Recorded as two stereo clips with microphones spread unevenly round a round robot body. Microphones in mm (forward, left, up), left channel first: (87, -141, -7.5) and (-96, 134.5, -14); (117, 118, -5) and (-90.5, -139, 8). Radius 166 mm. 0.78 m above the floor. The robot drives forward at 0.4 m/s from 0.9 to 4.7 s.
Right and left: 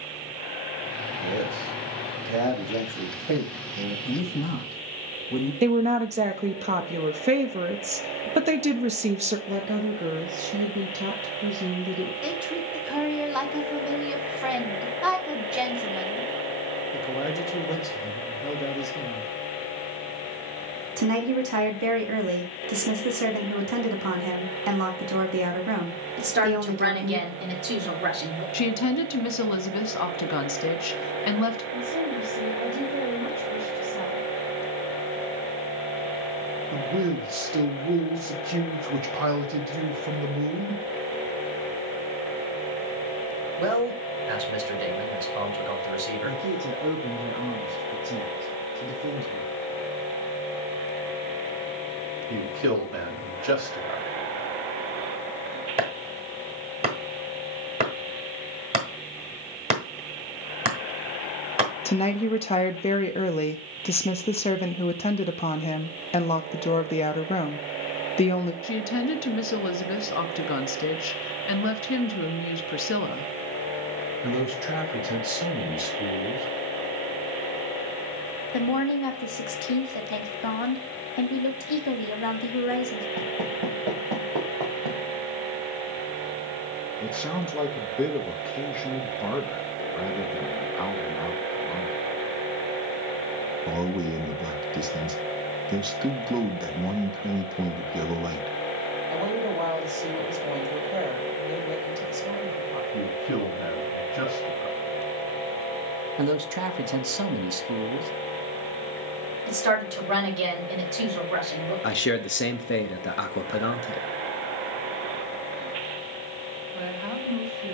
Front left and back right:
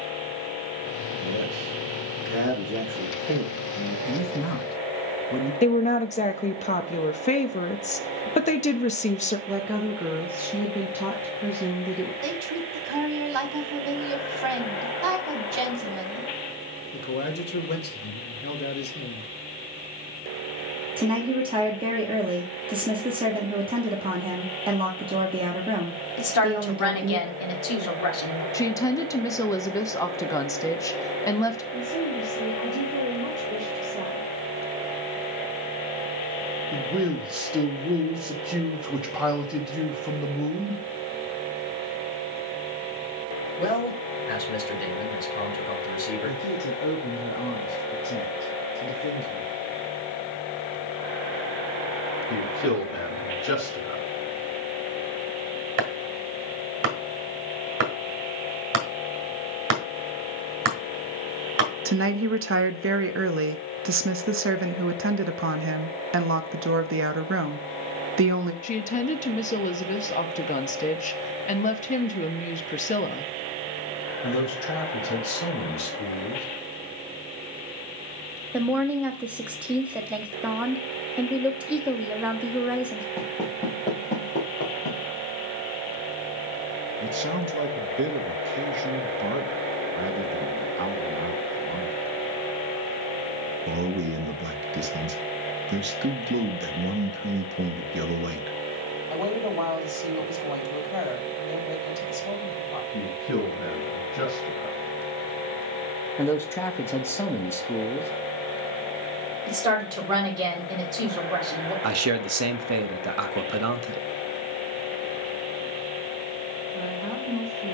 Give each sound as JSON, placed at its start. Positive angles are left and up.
{"t": 1.2, "sound": "a man speaking", "azimuth_deg": 100, "distance_m": 3.5}
{"t": 4.0, "sound": "a man speaking", "azimuth_deg": 20, "distance_m": 2.5}
{"t": 5.6, "sound": "a woman speaking", "azimuth_deg": 85, "distance_m": 0.6}
{"t": 9.5, "sound": "a woman speaking", "azimuth_deg": 150, "distance_m": 1.0}
{"t": 12.2, "sound": "a woman speaking", "azimuth_deg": -150, "distance_m": 1.5}
{"t": 16.9, "sound": "a man speaking", "azimuth_deg": 20, "distance_m": 1.2}
{"t": 21.0, "sound": "a woman speaking", "azimuth_deg": 155, "distance_m": 1.1}
{"t": 26.2, "sound": "a woman speaking", "azimuth_deg": 65, "distance_m": 2.0}
{"t": 28.5, "sound": "a woman speaking", "azimuth_deg": -25, "distance_m": 0.9}
{"t": 31.7, "sound": "a woman speaking", "azimuth_deg": 160, "distance_m": 2.0}
{"t": 36.7, "sound": "a man speaking", "azimuth_deg": 140, "distance_m": 1.3}
{"t": 43.6, "sound": "a man speaking", "azimuth_deg": 115, "distance_m": 2.5}
{"t": 46.2, "sound": "a man speaking", "azimuth_deg": 75, "distance_m": 1.3}
{"t": 52.3, "sound": "a man speaking", "azimuth_deg": 110, "distance_m": 4.0}
{"t": 55.8, "sound": "chopping", "azimuth_deg": -165, "distance_m": 1.6}
{"t": 61.9, "sound": "a woman speaking", "azimuth_deg": -120, "distance_m": 0.5}
{"t": 68.6, "sound": "a woman speaking", "azimuth_deg": -10, "distance_m": 0.8}
{"t": 74.2, "sound": "a man speaking", "azimuth_deg": 85, "distance_m": 2.5}
{"t": 78.5, "sound": "a woman speaking", "azimuth_deg": -40, "distance_m": 1.2}
{"t": 83.2, "sound": "footsteps", "azimuth_deg": 145, "distance_m": 3.5}
{"t": 87.0, "sound": "a man speaking", "azimuth_deg": -145, "distance_m": 0.8}
{"t": 93.7, "sound": "a man speaking", "azimuth_deg": -170, "distance_m": 0.9}
{"t": 99.1, "sound": "a woman speaking", "azimuth_deg": 55, "distance_m": 3.0}
{"t": 102.9, "sound": "a man speaking", "azimuth_deg": 105, "distance_m": 4.5}
{"t": 106.2, "sound": "a man speaking", "azimuth_deg": 130, "distance_m": 0.6}
{"t": 109.5, "sound": "a woman speaking", "azimuth_deg": 155, "distance_m": 3.5}
{"t": 111.8, "sound": "a man speaking", "azimuth_deg": -105, "distance_m": 0.7}
{"t": 116.7, "sound": "a woman speaking", "azimuth_deg": 160, "distance_m": 3.5}